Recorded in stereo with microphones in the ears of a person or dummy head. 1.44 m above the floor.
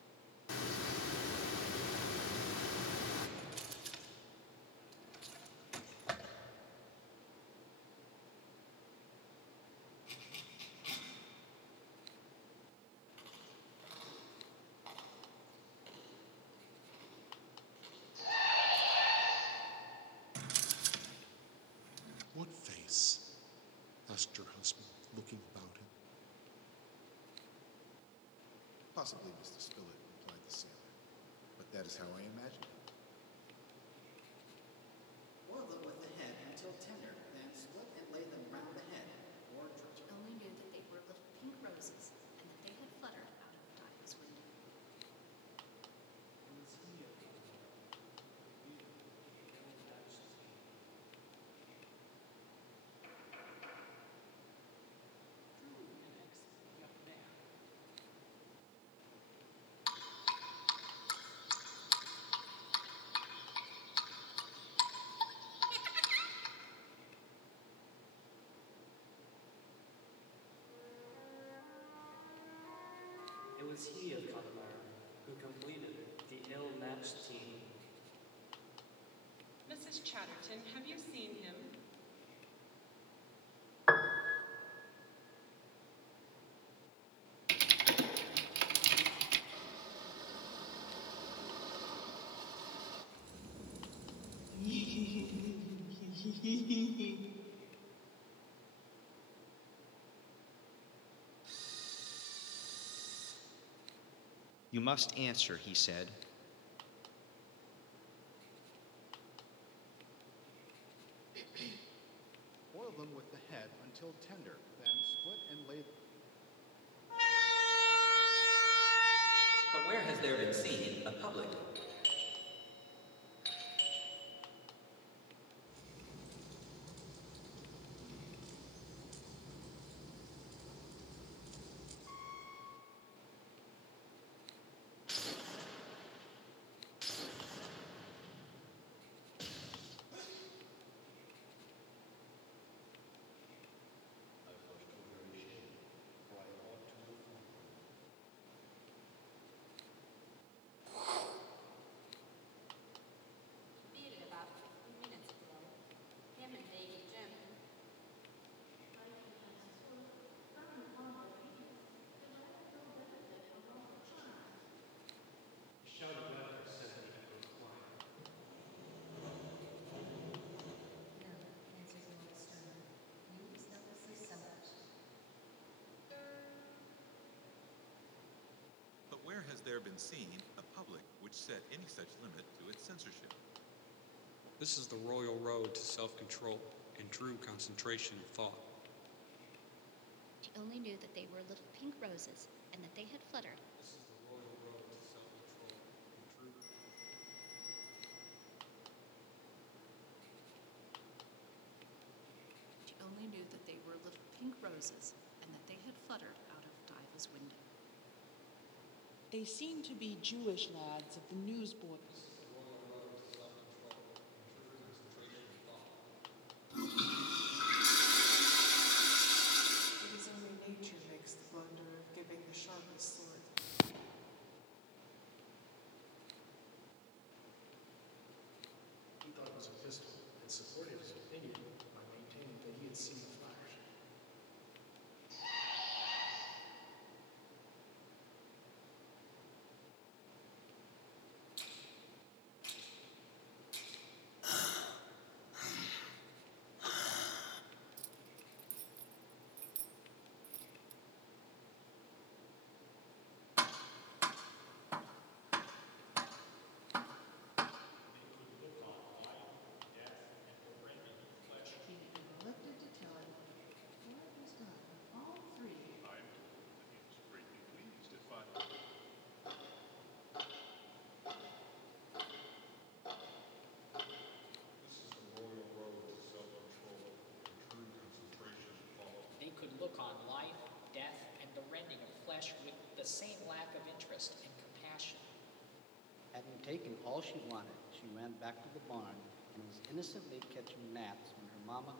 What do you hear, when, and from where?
0.5 s a hiss: 75° left (ahead or behind), 2.5 m
3.4 s a drawer: centre (ahead or behind), 1.8 m
10.1 s a zipper: 35° left (ahead or behind), 3.5 m
13.2 s chewing: 10° right (ahead or behind), 6 m
18.1 s a scream: 80° left, 6.5 m
20.4 s a drawer: 55° right (ahead or behind), 0.9 m
22.3 s a man speaking: 75° right (ahead or behind), 0.8 m
28.9 s a man speaking: 75° left (ahead or behind), 1.3 m
35.5 s a man speaking: 65° left (ahead or behind), 4 m
40.0 s a woman speaking: 75° left (ahead or behind), 2.5 m
46.4 s a man speaking: 30° left (ahead or behind), 8.5 m
53.0 s knocking: 40° left (ahead or behind), 7.5 m
55.6 s a woman speaking: 20° left (ahead or behind), 4.5 m
59.9 s dripping: 30° left (ahead or behind), 1.7 m
65.7 s laughter: 10° right (ahead or behind), 1.7 m
70.6 s a flute: 10° left (ahead or behind), 8 m
73.6 s a man speaking: 15° left (ahead or behind), 4 m
79.7 s a woman speaking: 10° right (ahead or behind), 3 m
83.9 s a piano: 5° left (ahead or behind), 0.9 m
87.5 s typing on a keyboard: 55° right (ahead or behind), 1.0 m
89.5 s a squeak: 20° right (ahead or behind), 1.5 m
93.1 s a crack: 25° right (ahead or behind), 3 m
94.5 s laughter: 50° left (ahead or behind), 3 m
101.4 s a camera shutter: 25° right (ahead or behind), 1.3 m
104.7 s a man speaking: 65° left (ahead or behind), 0.6 m
111.3 s a cough: 50° right (ahead or behind), 0.9 m
112.7 s a man speaking: 5° left (ahead or behind), 1.2 m
114.8 s a chime: 45° right (ahead or behind), 1.5 m
117.1 s a siren: 35° left (ahead or behind), 2.5 m; by 119.6 s 10° left (ahead or behind), 1.8 m
119.7 s a man speaking: 10° left (ahead or behind), 4.5 m
121.8 s a doorbell: 15° left (ahead or behind), 6.5 m
125.7 s a crack: centre (ahead or behind), 5 m
132.1 s a squeak: 20° left (ahead or behind), 6.5 m
135.1 s an explosion: centre (ahead or behind), 0.8 m
140.1 s a sneeze: 15° left (ahead or behind), 3 m
144.4 s a man speaking: 10° left (ahead or behind), 7.5 m
150.9 s a whoosh: 30° right (ahead or behind), 0.8 m
153.8 s a woman speaking: 10° right (ahead or behind), 4.5 m
158.9 s a woman speaking: 85° left, 5.5 m
165.8 s a man speaking: 50° left (ahead or behind), 4.5 m
168.2 s sawing: 35° left (ahead or behind), 7.5 m
171.2 s a woman speaking: 15° right (ahead or behind), 6.5 m
176.1 s a guitar: 30° left (ahead or behind), 4.5 m
179.1 s a man speaking: 65° right (ahead or behind), 0.7 m
184.6 s a man speaking: 70° left (ahead or behind), 1.0 m
190.4 s a woman speaking: 45° right (ahead or behind), 0.6 m
193.8 s a man speaking: 85° left, 5.5 m
196.6 s a bell: 80° left, 10 m
202.9 s a woman speaking: 85° right, 0.9 m
209.3 s a woman speaking: 35° left (ahead or behind), 1.0 m
212.1 s a man speaking: 35° left (ahead or behind), 5.5 m
216.7 s a toilet flushing: 75° left (ahead or behind), 4.5 m
220.0 s a woman speaking: 25° left (ahead or behind), 2.5 m
223.6 s a crack: 50° left (ahead or behind), 0.5 m
229.2 s a man speaking: 65° left (ahead or behind), 5 m
235.3 s a scream: 85° left, 9 m
241.6 s a finger snap: 25° left (ahead or behind), 3.5 m
244.4 s a gasp: 80° left, 0.9 m
248.0 s keys jangling: 40° right (ahead or behind), 0.6 m
253.6 s tapping: 10° right (ahead or behind), 0.7 m
258.1 s a man speaking: 70° left (ahead or behind), 9 m
261.9 s a woman speaking: 70° left (ahead or behind), 3 m
266.0 s a man speaking: 10° left (ahead or behind), 3.5 m
268.5 s ticking: 30° left (ahead or behind), 3 m
274.8 s a man speaking: 15° left (ahead or behind), 8.5 m
279.4 s a man speaking: 45° left (ahead or behind), 2.5 m
286.3 s a man speaking: centre (ahead or behind), 1.5 m